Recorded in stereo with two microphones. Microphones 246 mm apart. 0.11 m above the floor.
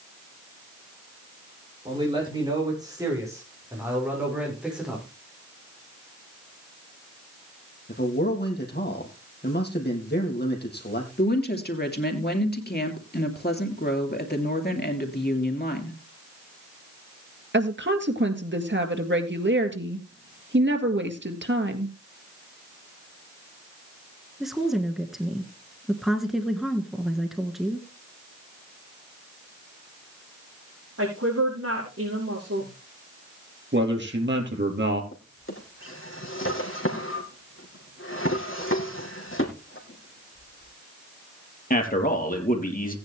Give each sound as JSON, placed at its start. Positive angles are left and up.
{"t": 1.9, "sound": "a man speaking", "side_deg": -20, "distance_m": 8.0}
{"t": 7.9, "sound": "a man speaking", "side_deg": 45, "distance_m": 3.5}
{"t": 11.2, "sound": "a woman speaking", "side_deg": 40, "distance_m": 2.0}
{"t": 17.5, "sound": "a woman speaking", "side_deg": -50, "distance_m": 1.9}
{"t": 24.4, "sound": "a woman speaking", "side_deg": 0, "distance_m": 1.4}
{"t": 31.0, "sound": "a woman speaking", "side_deg": -70, "distance_m": 5.5}
{"t": 33.7, "sound": "a man speaking", "side_deg": -50, "distance_m": 3.5}
{"t": 35.1, "sound": "a drawer", "side_deg": 55, "distance_m": 2.5}
{"t": 41.7, "sound": "a man speaking", "side_deg": 35, "distance_m": 3.5}